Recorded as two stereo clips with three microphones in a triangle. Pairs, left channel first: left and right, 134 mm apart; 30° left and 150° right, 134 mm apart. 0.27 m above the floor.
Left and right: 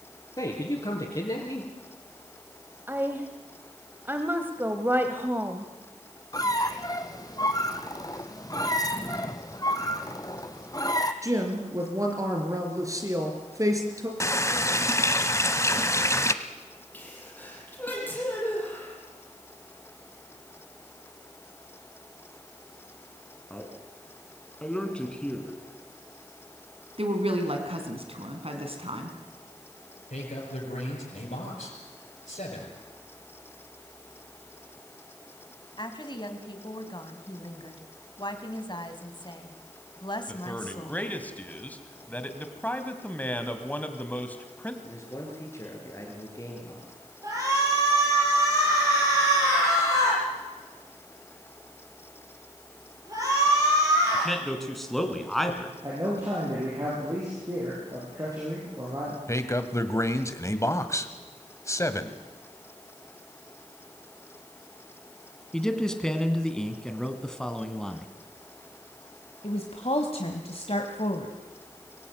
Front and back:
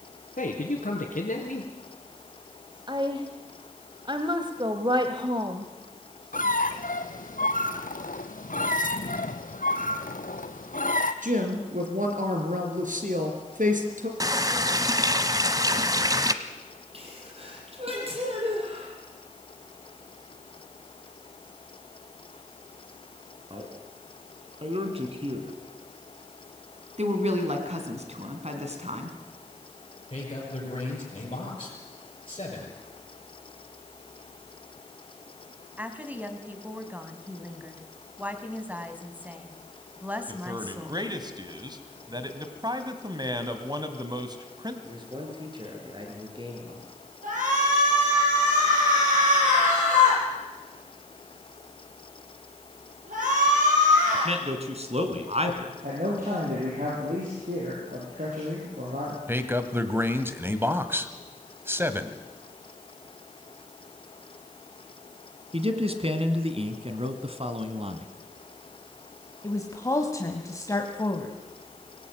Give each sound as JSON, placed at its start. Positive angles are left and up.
{"t": 0.4, "sound": "a man speaking", "azimuth_deg": 35, "distance_m": 3.5}
{"t": 2.9, "sound": "a woman speaking", "azimuth_deg": -150, "distance_m": 1.3}
{"t": 6.3, "sound": "a squeak", "azimuth_deg": 30, "distance_m": 1.4}
{"t": 11.2, "sound": "a woman speaking", "azimuth_deg": -155, "distance_m": 4.0}
{"t": 14.2, "sound": "a running tap", "azimuth_deg": 155, "distance_m": 1.0}
{"t": 16.9, "sound": "a sneeze", "azimuth_deg": 165, "distance_m": 7.0}
{"t": 23.5, "sound": "a man speaking", "azimuth_deg": 170, "distance_m": 3.5}
{"t": 27.0, "sound": "a woman speaking", "azimuth_deg": -125, "distance_m": 3.0}
{"t": 30.1, "sound": "a man speaking", "azimuth_deg": 75, "distance_m": 7.0}
{"t": 35.8, "sound": "a woman speaking", "azimuth_deg": 135, "distance_m": 2.5}
{"t": 40.3, "sound": "a man speaking", "azimuth_deg": 165, "distance_m": 2.0}
{"t": 44.8, "sound": "a man speaking", "azimuth_deg": 155, "distance_m": 5.5}
{"t": 47.2, "sound": "a shout", "azimuth_deg": -155, "distance_m": 8.5}
{"t": 54.1, "sound": "a man speaking", "azimuth_deg": 180, "distance_m": 3.0}
{"t": 55.8, "sound": "a man speaking", "azimuth_deg": -155, "distance_m": 6.5}
{"t": 59.3, "sound": "a man speaking", "azimuth_deg": 145, "distance_m": 1.5}
{"t": 65.5, "sound": "a man speaking", "azimuth_deg": 175, "distance_m": 2.0}
{"t": 69.4, "sound": "a woman speaking", "azimuth_deg": 85, "distance_m": 1.7}